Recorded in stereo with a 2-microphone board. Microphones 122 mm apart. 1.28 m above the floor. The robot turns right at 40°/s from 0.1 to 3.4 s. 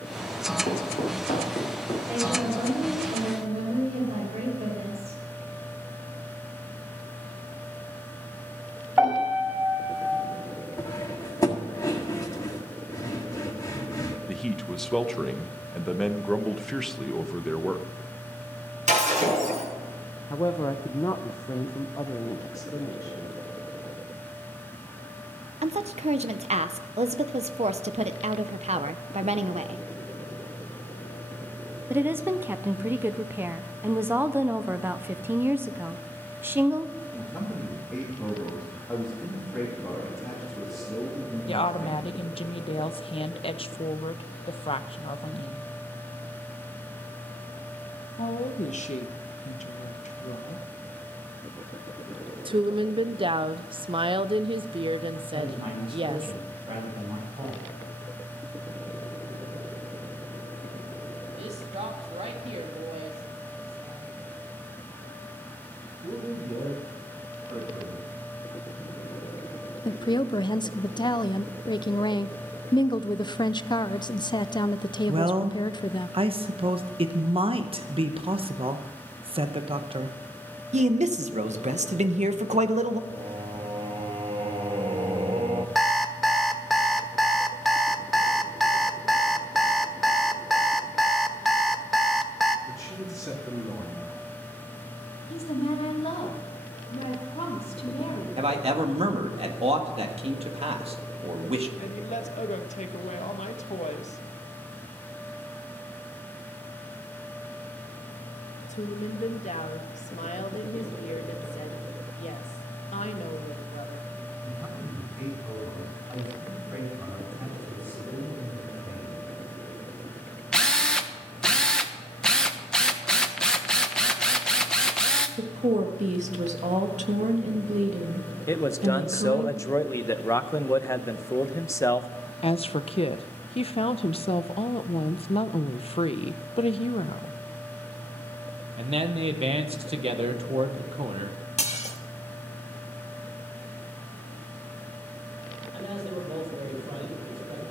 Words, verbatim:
The heat was sweltering, and the men grumbled fiercely over their work. However, I could not refrain from uttering an exclamation. On such encouragement to ask, Elizabeth was forced to put it out of her power by running away. But it has been kept in pretty good repair, and was all done over about fifteen years ago. Shingle? In company with eight logos, I was in the freight car attached to a slowly... The automatic in Jimmy Dale's hand edged forward the fraction of an inch. How old is she? Suleiman bin Daud smiled in his beard and said, yes. This stops right here, boys. The Preobrazhensk battalion, breaking rank, mingled with the French guards and sat down at the tables well, prepared for them. I suppose it might be possible, said the doctor. He and Missus Rosebreast have been here for quite a little while. But she had set them going. He's the man I love, who I promised to marry. Have I ever murmured at aught that came to pass, or wished? And you let Ugg take away all my toys. Suleiman bin Daud smiled in his beard and said, yes, I know, little brother. The poor beast was all torn and bleeding. It was done so adroitly that Rockland would have been fooled himself. As for Kit, he found himself all at once not only free, but a hero. And then they advanced together toward the corner. And as they were both very funny,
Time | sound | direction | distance
0.7 | footsteps | 75° left (ahead or behind) | 4.5 m
2.1 | a woman speaking | 170° right | 4.5 m
9.0 | a piano | 15° right (ahead or behind) | 5 m
10.8 | cutlery clinking | 30° left (ahead or behind) | 1.6 m
14.3 | a man speaking | 5° left (ahead or behind) | 0.9 m
18.9 | breaking glass | 85° right | 8.5 m
20.3 | a woman speaking | 30° left (ahead or behind) | 0.6 m
25.6 | a woman speaking | 65° right (ahead or behind) | 0.7 m
31.9 | a woman speaking | 15° right (ahead or behind) | 0.7 m
37.1 | a man speaking | centre (ahead or behind) | 3 m
41.5 | a woman speaking | 50° left (ahead or behind) | 0.7 m
48.2 | a woman speaking | 80° left | 1.0 m
52.5 | a woman speaking | 45° right (ahead or behind) | 0.5 m
55.3 | a man speaking | 45° right (ahead or behind) | 7 m
61.4 | a woman speaking | 60° right (ahead or behind) | 2.5 m
66.0 | a man speaking | 90° right | 8 m
69.8 | a woman speaking | 40° left (ahead or behind) | 0.5 m
75.1 | a man speaking | 50° right (ahead or behind) | 0.9 m
80.7 | a man speaking | 75° right (ahead or behind) | 0.9 m
83.1 | singing | 55° right (ahead or behind) | 1.3 m
85.8 | an alarm clock | centre (ahead or behind) | 1.2 m
92.7 | a man speaking | 5° right (ahead or behind) | 2.5 m
95.3 | a woman speaking | 55° left (ahead or behind) | 2.5 m
98.4 | a man speaking | 55° right (ahead or behind) | 1.6 m
101.8 | a man speaking | 75° left (ahead or behind) | 1.2 m
108.7 | a woman speaking | 75° left (ahead or behind) | 1.3 m
114.4 | a man speaking | 20° right (ahead or behind) | 6 m
120.5 | a drill | 5° left (ahead or behind) | 1.1 m
125.4 | a woman speaking | 75° right (ahead or behind) | 1.5 m
128.5 | a man speaking | 25° left (ahead or behind) | 0.7 m
132.4 | a woman speaking | 55° left (ahead or behind) | 0.5 m
138.8 | a man speaking | 55° right (ahead or behind) | 1.1 m
141.6 | dishes clattering | 65° left (ahead or behind) | 1.2 m
145.7 | a man speaking | 50° right (ahead or behind) | 5.5 m